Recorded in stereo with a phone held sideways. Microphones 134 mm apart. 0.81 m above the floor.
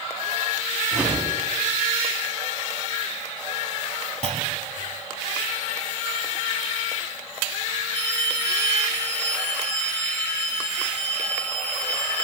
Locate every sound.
0.9 s a whoosh: 10° right (ahead or behind), 5 m
4.2 s a clunk: 55° right (ahead or behind), 1.0 m
7.9 s a phone ringing: 15° left (ahead or behind), 1.8 m